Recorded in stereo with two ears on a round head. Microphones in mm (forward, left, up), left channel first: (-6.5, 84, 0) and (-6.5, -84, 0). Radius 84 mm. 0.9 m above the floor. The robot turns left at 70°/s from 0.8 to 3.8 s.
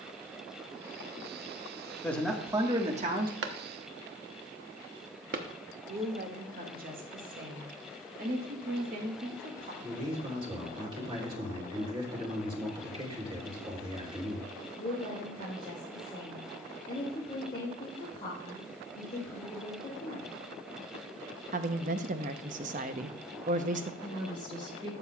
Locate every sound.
2.0 s a man speaking: 15° left, 1.3 m; by 3.3 s 75° right, 1.3 m
3.4 s a clap: 75° right (ahead or behind), 0.9 m; by 5.5 s 50° right (ahead or behind), 0.9 m
5.9 s a woman speaking: 50° right (ahead or behind), 1.6 m
9.8 s a man speaking: 30° right (ahead or behind), 3 m
14.8 s a woman speaking: 25° left (ahead or behind), 3.5 m
21.5 s a woman speaking: 45° right (ahead or behind), 0.7 m
24.0 s a woman speaking: 25° right (ahead or behind), 2.0 m